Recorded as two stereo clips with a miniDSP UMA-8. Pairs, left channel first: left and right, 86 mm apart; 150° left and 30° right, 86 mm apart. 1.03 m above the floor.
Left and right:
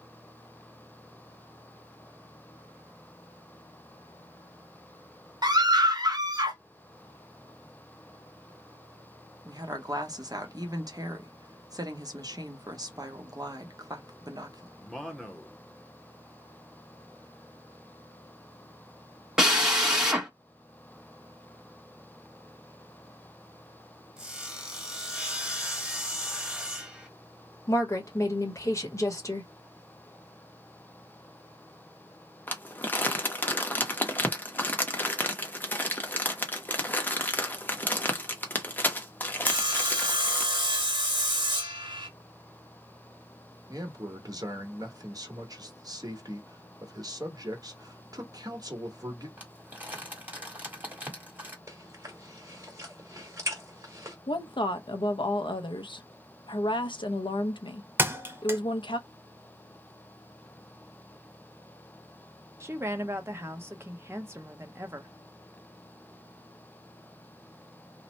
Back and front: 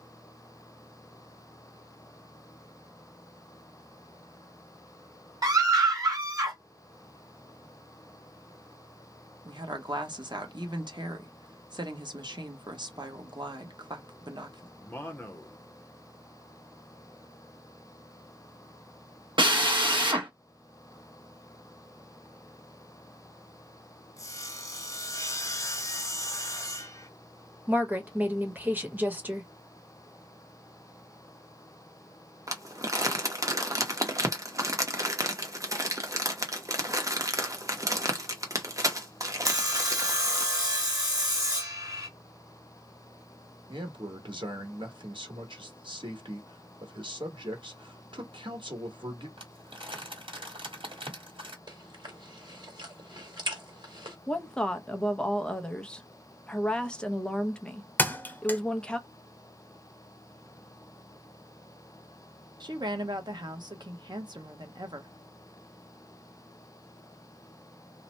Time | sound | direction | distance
5.4 | a scream | 60° right | 0.8 m
9.4 | a woman speaking | 50° right | 0.9 m
14.8 | a man speaking | 170° left | 0.8 m
19.4 | a drill | 10° right | 0.9 m
24.2 | sawing | 170° right | 0.8 m
27.7 | a woman speaking | 40° left | 0.9 m
32.5 | crumpling | 20° left | 0.7 m
39.5 | sawing | 70° right | 1.3 m
43.7 | a man speaking | 50° right | 1.1 m
49.4 | crumpling | 20° right | 1.5 m
51.7 | chewing | 40° right | 1.3 m
54.3 | a woman speaking | 70° left | 0.6 m
58.0 | a thud | 145° right | 0.6 m
62.6 | a woman speaking | 35° right | 0.8 m